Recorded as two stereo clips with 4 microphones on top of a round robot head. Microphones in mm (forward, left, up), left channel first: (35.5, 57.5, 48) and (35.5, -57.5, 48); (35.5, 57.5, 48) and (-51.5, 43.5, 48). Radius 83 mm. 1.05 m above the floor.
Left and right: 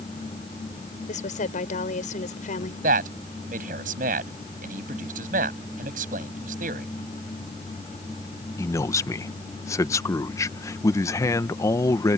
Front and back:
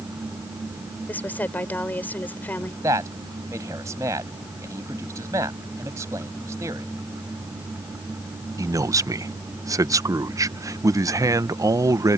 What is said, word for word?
This was said by Dolly as soon as the family... That made Harris mad, and he produced his map and explained his theory. He knows me, said Scrooge, with his hand already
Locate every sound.
1.1 s a woman speaking: 80° left
2.8 s a man speaking: 100° right
8.6 s a man speaking: 150° left